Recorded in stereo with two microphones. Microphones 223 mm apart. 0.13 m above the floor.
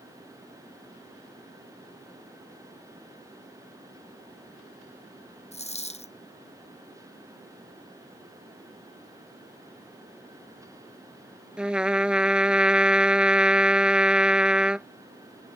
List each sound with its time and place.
5.5 s a dropped coin: 25° left (ahead or behind)
11.6 s a trumpet: 5° right (ahead or behind)